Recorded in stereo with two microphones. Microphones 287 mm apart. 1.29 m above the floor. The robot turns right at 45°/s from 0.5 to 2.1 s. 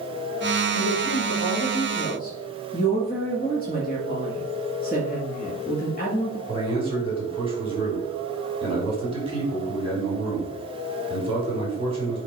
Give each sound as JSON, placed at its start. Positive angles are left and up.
{"t": 0.8, "sound": "a woman speaking", "azimuth_deg": 90, "distance_m": 2.0}
{"t": 6.5, "sound": "a man speaking", "side_deg": -20, "distance_m": 5.5}